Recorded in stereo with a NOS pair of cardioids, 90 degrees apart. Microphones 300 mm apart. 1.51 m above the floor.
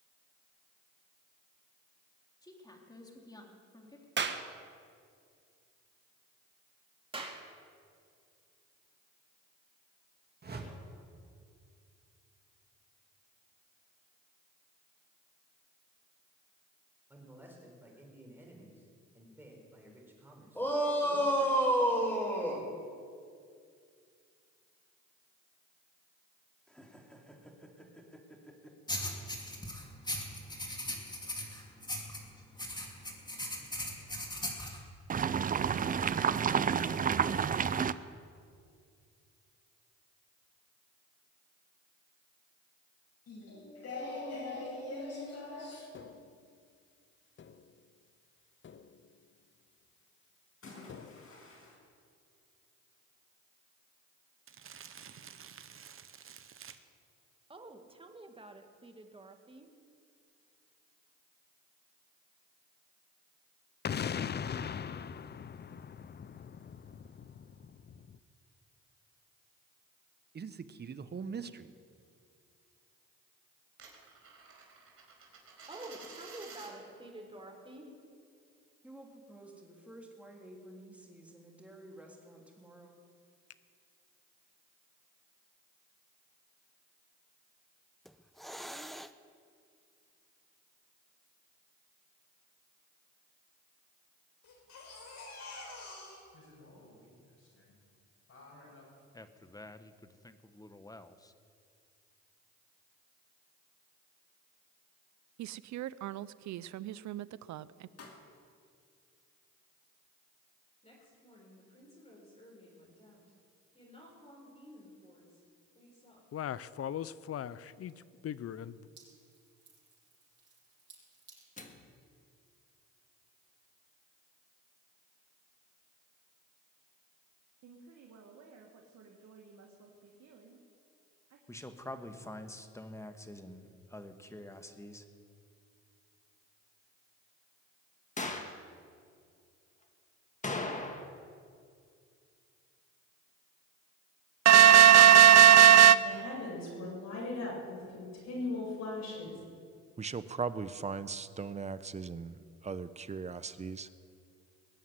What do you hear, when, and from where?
2.4 s a woman speaking: 15° left, 3.5 m
4.2 s a clap: 35° right, 1.2 m
7.1 s a clap: 20° right, 2.5 m
10.4 s a whoosh: 30° right, 2.5 m
17.1 s a man speaking: 5° right, 5 m
20.6 s a shout: 5° left, 5.5 m
26.7 s laughter: 5° left, 3 m
28.9 s writing: 15° left, 2.5 m
35.1 s boiling: 30° right, 0.5 m
43.3 s singing: 55° left, 6.5 m
45.9 s tapping: 40° left, 0.7 m
50.6 s a splash: 50° left, 4.5 m
54.5 s crumpling: 45° right, 1.0 m
57.5 s a woman speaking: 20° right, 1.8 m
63.9 s an explosion: 35° left, 0.5 m
70.3 s a man speaking: 35° right, 0.9 m
73.8 s a dropped coin: 50° right, 4 m
75.7 s a woman speaking: 15° right, 4 m
78.8 s a woman speaking: 5° right, 3.5 m
83.5 s a finger snap: 55° left, 0.6 m
88.0 s a hiss: straight ahead, 0.6 m
94.4 s a baby crying: 65° left, 5 m
96.3 s a man speaking: 55° left, 7 m
99.1 s a man speaking: 10° left, 1.0 m
105.4 s a woman speaking: 70° right, 0.6 m
108.0 s a pop: 50° left, 2.5 m
110.8 s a woman speaking: 20° left, 5 m
116.3 s a man speaking: 50° left, 0.6 m
119.0 s dripping: 35° right, 7.5 m
121.6 s a microwave: 25° left, 1.6 m
127.6 s a woman speaking: 65° right, 1.8 m
131.5 s a man speaking: 10° left, 1.5 m
138.2 s a gunshot: 25° left, 1.6 m
144.4 s an alarm: 60° right, 0.6 m
146.1 s a woman speaking: 60° left, 7.5 m
150.0 s a man speaking: 25° right, 0.7 m